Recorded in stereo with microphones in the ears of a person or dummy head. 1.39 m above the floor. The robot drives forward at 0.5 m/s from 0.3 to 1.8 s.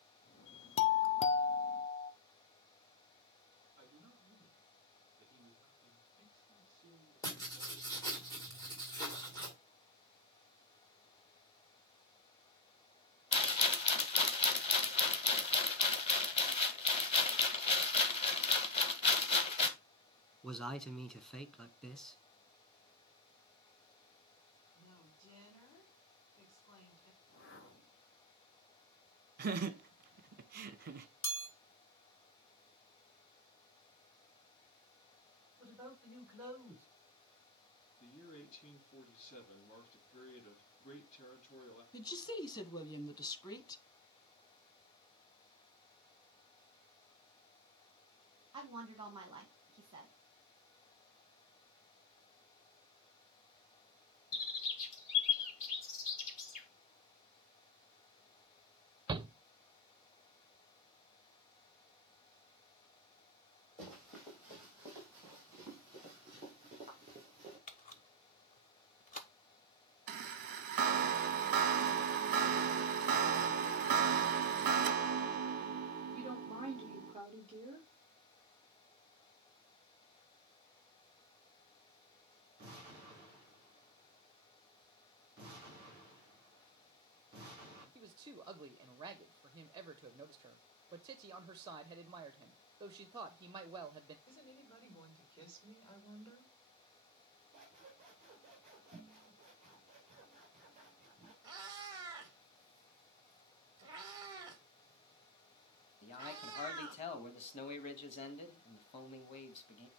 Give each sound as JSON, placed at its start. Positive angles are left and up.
{"t": 0.8, "sound": "a doorbell", "side_deg": 25, "distance_m": 0.8}
{"t": 3.8, "sound": "a man speaking", "side_deg": -15, "distance_m": 4.0}
{"t": 7.2, "sound": "writing", "side_deg": 20, "distance_m": 2.0}
{"t": 13.3, "sound": "a rattle", "side_deg": 30, "distance_m": 1.2}
{"t": 20.4, "sound": "a man speaking", "side_deg": 0, "distance_m": 0.7}
{"t": 24.8, "sound": "a woman speaking", "side_deg": 15, "distance_m": 3.0}
{"t": 27.2, "sound": "a whoosh", "side_deg": 50, "distance_m": 1.6}
{"t": 29.4, "sound": "laughter", "side_deg": -45, "distance_m": 0.8}
{"t": 31.2, "sound": "a chime", "side_deg": 25, "distance_m": 0.9}
{"t": 35.6, "sound": "a man speaking", "side_deg": 0, "distance_m": 4.5}
{"t": 38.0, "sound": "a man speaking", "side_deg": 35, "distance_m": 2.5}
{"t": 41.9, "sound": "a woman speaking", "side_deg": 20, "distance_m": 1.1}
{"t": 48.5, "sound": "a woman speaking", "side_deg": -20, "distance_m": 1.4}
{"t": 54.3, "sound": "a bird", "side_deg": 40, "distance_m": 3.0}
{"t": 59.1, "sound": "a shout", "side_deg": -20, "distance_m": 0.5}
{"t": 63.8, "sound": "running footsteps", "side_deg": 5, "distance_m": 3.0}
{"t": 67.7, "sound": "a camera shutter", "side_deg": 40, "distance_m": 0.8}
{"t": 70.1, "sound": "a chime", "side_deg": -35, "distance_m": 0.8}
{"t": 76.1, "sound": "a woman speaking", "side_deg": -25, "distance_m": 3.5}
{"t": 82.6, "sound": "an explosion", "side_deg": -20, "distance_m": 4.5}
{"t": 88.0, "sound": "a man speaking", "side_deg": -15, "distance_m": 0.5}
{"t": 94.3, "sound": "a woman speaking", "side_deg": 20, "distance_m": 3.0}
{"t": 97.5, "sound": "scissors", "side_deg": -30, "distance_m": 3.0}
{"t": 101.4, "sound": "a cat meowing", "side_deg": -15, "distance_m": 0.8}
{"t": 106.0, "sound": "a man speaking", "side_deg": 30, "distance_m": 1.5}